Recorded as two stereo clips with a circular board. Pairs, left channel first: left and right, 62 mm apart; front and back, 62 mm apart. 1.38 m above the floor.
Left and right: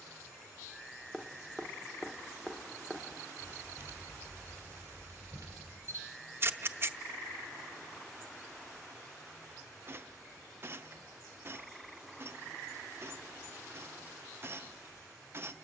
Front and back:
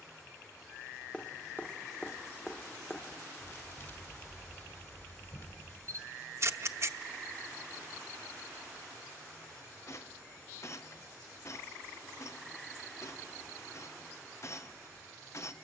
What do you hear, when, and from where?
1.1 s dripping: 25° left, 1.0 m
3.4 s a thud: 40° right, 2.5 m
5.9 s a camera shutter: 140° right, 0.7 m
9.9 s a rattle: 40° right, 0.7 m